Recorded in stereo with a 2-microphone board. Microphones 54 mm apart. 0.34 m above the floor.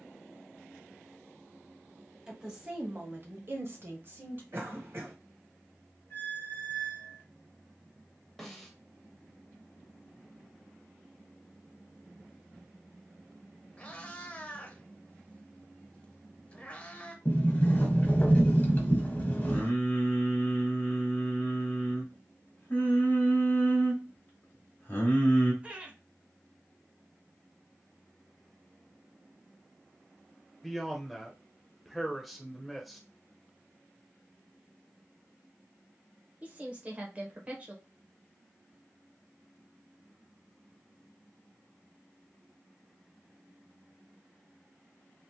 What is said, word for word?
At the same moment, an instinct seemed beyond that, Paris in the mist. He seems to have been perpetual.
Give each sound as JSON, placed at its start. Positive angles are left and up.
{"t": 2.3, "sound": "a woman speaking", "side_deg": -15, "distance_m": 1.7}
{"t": 4.5, "sound": "a cough", "side_deg": -50, "distance_m": 2.5}
{"t": 6.1, "sound": "a squeak", "side_deg": 40, "distance_m": 1.3}
{"t": 8.4, "sound": "a snare drum", "side_deg": 5, "distance_m": 0.9}
{"t": 13.8, "sound": "a cat meowing", "side_deg": 25, "distance_m": 0.7}
{"t": 17.2, "sound": "a sliding door", "side_deg": 30, "distance_m": 1.1}
{"t": 19.5, "sound": "singing", "side_deg": 35, "distance_m": 1.4}
{"t": 25.6, "sound": "laughter", "side_deg": -25, "distance_m": 0.9}
{"t": 30.6, "sound": "a man speaking", "side_deg": 0, "distance_m": 1.0}
{"t": 36.4, "sound": "a woman speaking", "side_deg": -25, "distance_m": 1.1}